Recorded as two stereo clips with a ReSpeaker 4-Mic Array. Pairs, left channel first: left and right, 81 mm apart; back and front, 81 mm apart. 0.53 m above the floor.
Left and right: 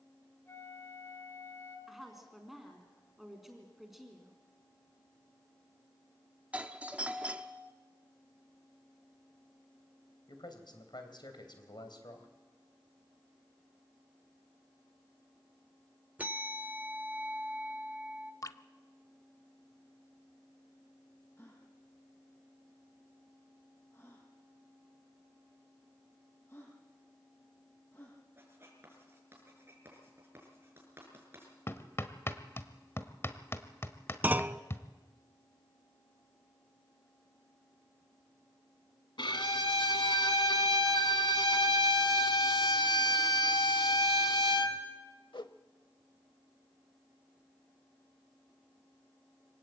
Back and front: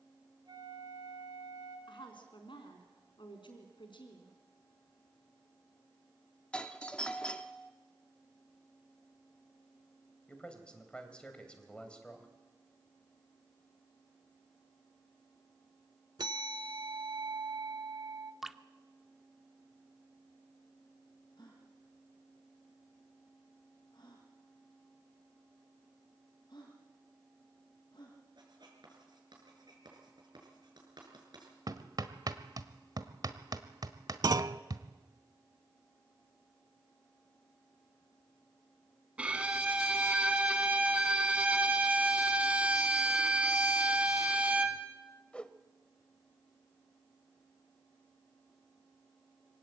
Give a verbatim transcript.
As for man, or giù pregino. Your presence in the private staircase of the last straw.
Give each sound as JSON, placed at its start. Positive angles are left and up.
{"t": 0.5, "sound": "a flute", "azimuth_deg": 30, "distance_m": 3.5}
{"t": 1.9, "sound": "a woman speaking", "azimuth_deg": -175, "distance_m": 4.5}
{"t": 6.5, "sound": "a doorbell", "azimuth_deg": -130, "distance_m": 1.1}
{"t": 10.3, "sound": "a man speaking", "azimuth_deg": 105, "distance_m": 3.5}
{"t": 16.2, "sound": "a bell", "azimuth_deg": -20, "distance_m": 1.1}
{"t": 18.4, "sound": "dripping", "azimuth_deg": 85, "distance_m": 0.7}
{"t": 21.4, "sound": "a gasp", "azimuth_deg": 150, "distance_m": 7.5}
{"t": 28.4, "sound": "writing", "azimuth_deg": -25, "distance_m": 6.0}
{"t": 31.7, "sound": "hammering", "azimuth_deg": 35, "distance_m": 1.3}
{"t": 34.2, "sound": "a clunk", "azimuth_deg": -25, "distance_m": 0.7}
{"t": 39.2, "sound": "a violin", "azimuth_deg": 75, "distance_m": 1.7}
{"t": 45.3, "sound": "a whoosh", "azimuth_deg": 105, "distance_m": 0.8}